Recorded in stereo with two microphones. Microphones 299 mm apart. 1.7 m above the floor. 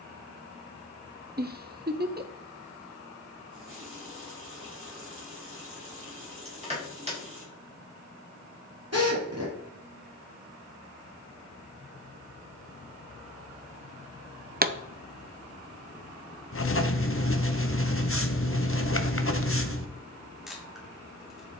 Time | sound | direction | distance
1.4 | a giggle | 30° right (ahead or behind) | 0.9 m
3.5 | a running tap | 45° right (ahead or behind) | 7.5 m
6.5 | crushing | 20° right (ahead or behind) | 6 m
8.9 | a drill | 55° right (ahead or behind) | 5.5 m
14.6 | a pop | 30° right (ahead or behind) | 0.8 m
16.5 | writing | 45° left (ahead or behind) | 1.1 m
20.5 | a camera shutter | centre (ahead or behind) | 3 m